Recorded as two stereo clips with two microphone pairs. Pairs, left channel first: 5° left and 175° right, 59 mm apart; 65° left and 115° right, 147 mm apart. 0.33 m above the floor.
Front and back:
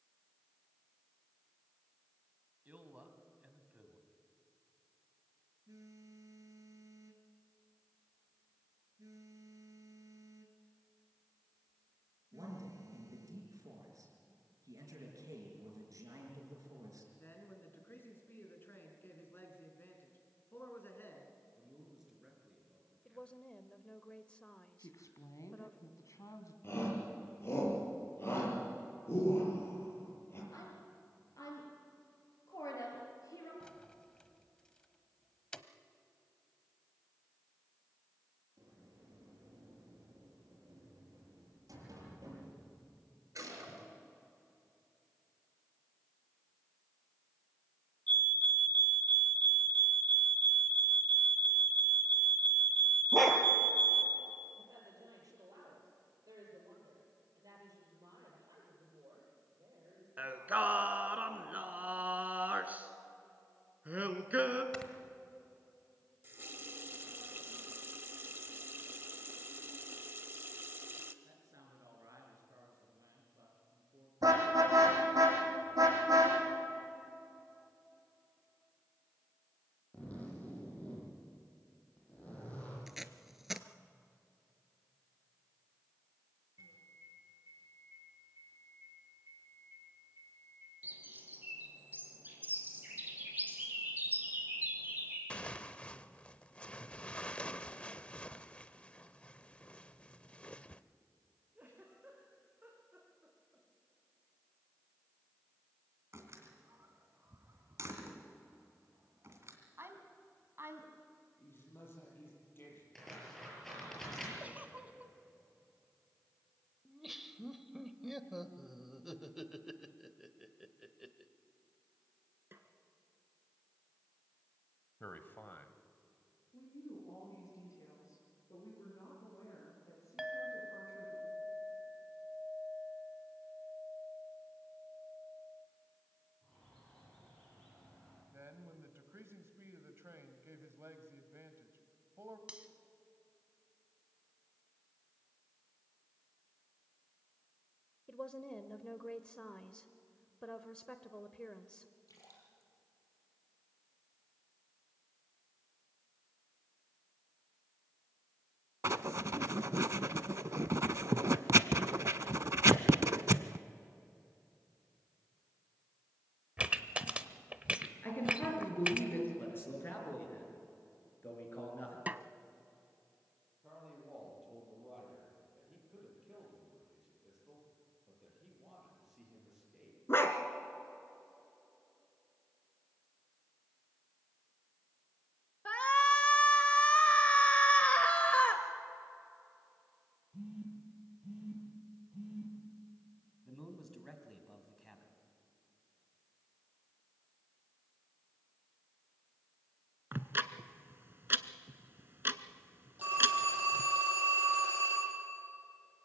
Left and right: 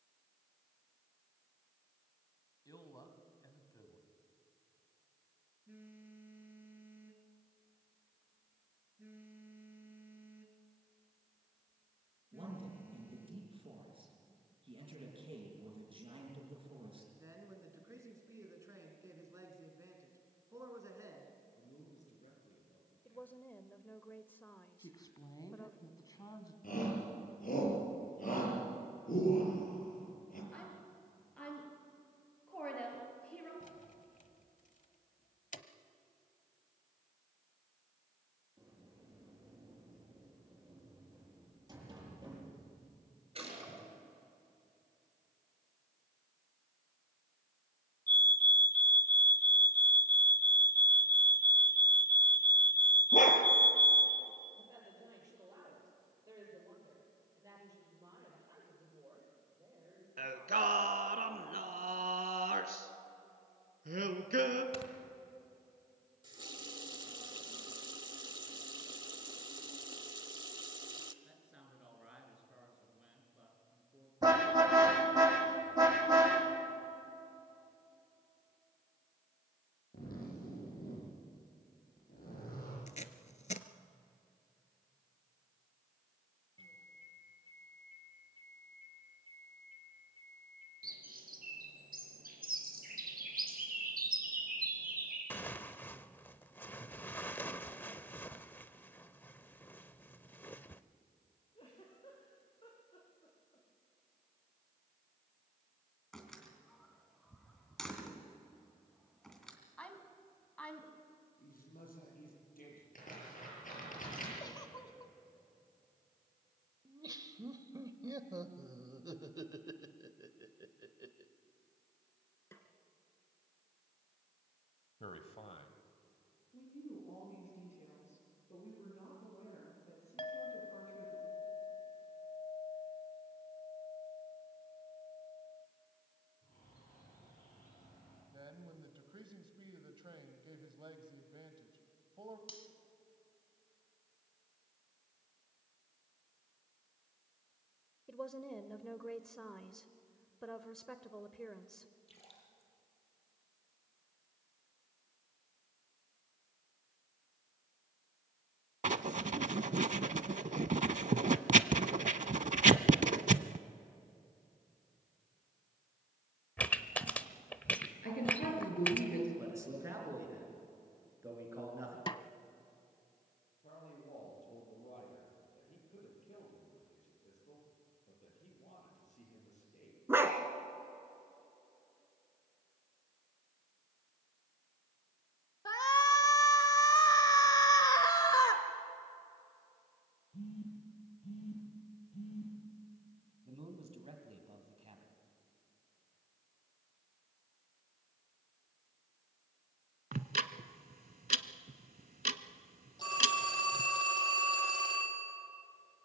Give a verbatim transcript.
要はyanıtı bu. One day, in the deep forest, he entered a cave where the giant of the forest. Then, when the decreasing speed of the train gave his legs the advantage, Fuller was ahead. The moon was directly above them. It was an inn of no great size. He explained but of... that the transit... I'm... I'm... Coronel, hero... That the giant should allow it. There is the wonder. And that he should admire the height of the boar. There is the marvel. God on Lars! Helge! That sounded all right as far as it went, but unfortunately... I'm... I'm... He's Mother, he's dead. Very fine. We knew all these details, but we were not aware that since our departure... Then, when the decreasing speed of the train gave his legs the advantage, Fuller... It was an inn of no great size, but of respectable appearance. I can hardly believe it. Let us look happily then, though we call nothing. Charlie Wall told the rider that he could have killed him with his pistol, but that he wanted to see him escape. The moon was directly above the cabin.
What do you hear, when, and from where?
2.6 s a man speaking: 130° left, 2.5 m
5.7 s a phone buzzing: 170° left, 1.9 m
12.3 s a man speaking: 165° right, 5.5 m
17.2 s a man speaking: 45° right, 3.5 m
21.6 s a man speaking: 100° left, 5.5 m
23.1 s a woman speaking: 10° left, 1.0 m
24.8 s a woman speaking: 5° left, 2.5 m
26.6 s a shout: 50° left, 7.5 m
30.5 s a woman speaking: 15° right, 6 m
33.6 s keys jangling: 80° left, 0.9 m
38.6 s a sliding door: straight behind, 7 m
43.4 s a gunshot: 160° right, 6 m
48.1 s a fire alarm: 70° left, 5 m
53.1 s a dog barking: 95° left, 2.5 m
54.5 s a woman speaking: straight behind, 9 m
60.2 s singing: 115° right, 1.4 m
64.7 s snoring: 70° left, 1.8 m
66.2 s a running tap: 155° right, 0.9 m
71.2 s a man speaking: 165° left, 5 m
74.2 s a car horn: straight behind, 7 m
79.9 s a zipper: 70° left, 7.5 m
82.9 s tape being pulled: 100° left, 0.8 m
86.6 s a microwave: 165° right, 4.5 m
90.8 s a bird: 120° right, 3 m
95.3 s tearing paper: 5° left, 0.6 m
101.5 s a giggle: 120° left, 5 m
106.1 s a door slam: 155° left, 2.5 m
109.8 s a woman speaking: 150° left, 3 m
111.4 s a man speaking: 55° left, 7.5 m
113.0 s tearing paper: 90° left, 8 m
114.4 s a giggle: 125° left, 1.2 m
116.8 s laughter: 95° right, 1.2 m
122.5 s a snare drum: 140° left, 2 m
125.0 s a man speaking: 45° left, 1.5 m
126.5 s a woman speaking: 30° left, 6.5 m
130.2 s a clink: 105° left, 1.4 m
136.4 s a bird: 75° left, 8 m
138.3 s a man speaking: 155° right, 1.6 m
142.5 s cutlery clinking: 115° left, 1.4 m
148.1 s a woman speaking: 20° right, 0.8 m
152.1 s a splash: 20° left, 4.5 m
158.8 s writing: 145° right, 0.5 m
166.6 s a pop: 140° left, 0.9 m
168.0 s a woman speaking: 60° left, 6 m
169.4 s a man speaking: 45° right, 5 m
172.1 s a snare drum: 125° left, 0.6 m
173.6 s a man speaking: 100° left, 8 m
180.1 s a dog barking: 40° right, 1.5 m
185.7 s a shout: 35° left, 1.1 m
190.3 s a phone buzzing: 110° left, 4.5 m
193.4 s a man speaking: 80° right, 2 m
200.1 s ticking: 125° right, 0.7 m
203.0 s a phone ringing: 125° left, 9.5 m